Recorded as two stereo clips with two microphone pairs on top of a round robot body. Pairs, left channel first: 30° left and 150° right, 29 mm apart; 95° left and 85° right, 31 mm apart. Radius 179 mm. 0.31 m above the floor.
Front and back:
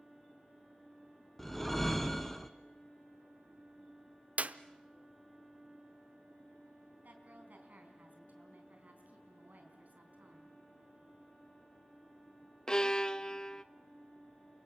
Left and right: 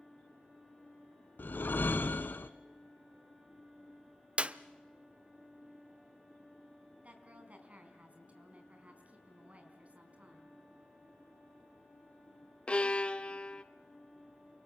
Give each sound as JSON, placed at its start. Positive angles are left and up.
{"t": 1.4, "sound": "a whoosh", "azimuth_deg": 120, "distance_m": 0.7}
{"t": 4.4, "sound": "a clap", "azimuth_deg": -120, "distance_m": 0.9}
{"t": 7.0, "sound": "a woman speaking", "azimuth_deg": -125, "distance_m": 4.0}
{"t": 12.7, "sound": "a violin", "azimuth_deg": 65, "distance_m": 1.0}